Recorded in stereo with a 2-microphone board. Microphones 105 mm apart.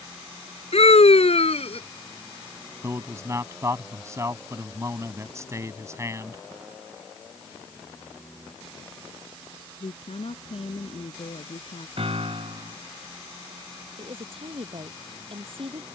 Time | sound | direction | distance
0.7 | a scream | 75° left (ahead or behind) | ?
2.8 | a man speaking | 30° right (ahead or behind) | ?
9.8 | a woman speaking | 75° left (ahead or behind) | ?
12.0 | a piano | 70° right (ahead or behind) | ?
14.0 | a woman speaking | 60° right (ahead or behind) | ?